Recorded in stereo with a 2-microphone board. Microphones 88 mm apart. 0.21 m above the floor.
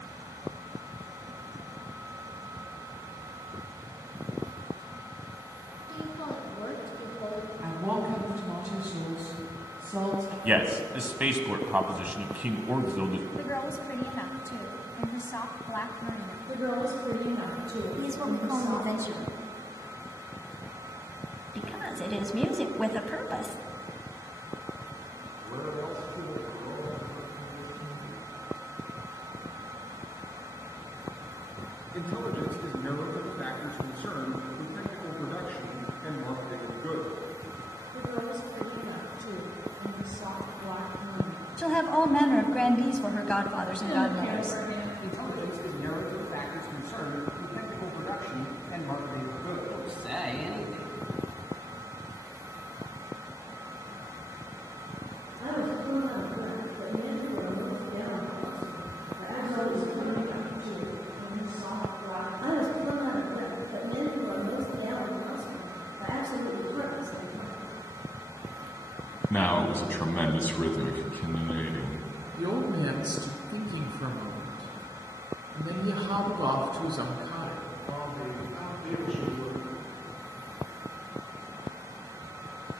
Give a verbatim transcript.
Yes, a spaceport proposition of King Orgzildr. The girl was pretty enough, too. And her soft black mermaid. The girl was pretty enough, too. He's what we call an adventure. Because it is music with a purpose. Where else could it go? Intelligence is narrowed to factors concerned with technical production and marketing of goods. The girl was pretty enough, too. Soft black moon. She'll have all manner of grandees for her godfathers and godmothers. Intelligence is narrowed to the factors concerned with technical production and marketing of goods. Don't say anything. I was pulling out a gun, but the end for a look down. I was coming up to in the soft black. I was pulling out a gun, but the end for a look down. I absolutely purpose. Now it was a tremendous rhythmic cannonading. The old man stood thinking for a moment, and then he hobbled off to his own cottage. While they found the ocean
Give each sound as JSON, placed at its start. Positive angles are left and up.
{"t": 5.9, "sound": "a woman speaking", "side_deg": 55, "distance_m": 2.0}
{"t": 7.6, "sound": "a woman speaking", "side_deg": -25, "distance_m": 2.0}
{"t": 10.4, "sound": "a man speaking", "side_deg": -20, "distance_m": 1.1}
{"t": 13.4, "sound": "a woman speaking", "side_deg": 30, "distance_m": 1.3}
{"t": 16.5, "sound": "a woman speaking", "side_deg": -50, "distance_m": 5.5}
{"t": 18.0, "sound": "a woman speaking", "side_deg": -35, "distance_m": 1.4}
{"t": 21.6, "sound": "a woman speaking", "side_deg": 5, "distance_m": 1.1}
{"t": 25.4, "sound": "a man speaking", "side_deg": -45, "distance_m": 2.0}
{"t": 31.9, "sound": "a man speaking", "side_deg": 20, "distance_m": 2.5}
{"t": 37.9, "sound": "a woman speaking", "side_deg": -60, "distance_m": 3.5}
{"t": 41.6, "sound": "a woman speaking", "side_deg": 10, "distance_m": 1.0}
{"t": 43.7, "sound": "a woman speaking", "side_deg": 40, "distance_m": 1.5}
{"t": 45.0, "sound": "a man speaking", "side_deg": 35, "distance_m": 1.5}
{"t": 49.7, "sound": "a man speaking", "side_deg": -15, "distance_m": 1.4}
{"t": 55.4, "sound": "a woman speaking", "side_deg": -60, "distance_m": 4.0}
{"t": 59.3, "sound": "a woman speaking", "side_deg": -60, "distance_m": 5.5}
{"t": 62.4, "sound": "a woman speaking", "side_deg": -55, "distance_m": 5.5}
{"t": 69.3, "sound": "a man speaking", "side_deg": 20, "distance_m": 1.3}
{"t": 72.3, "sound": "a woman speaking", "side_deg": -55, "distance_m": 2.0}
{"t": 77.8, "sound": "a man speaking", "side_deg": 5, "distance_m": 6.5}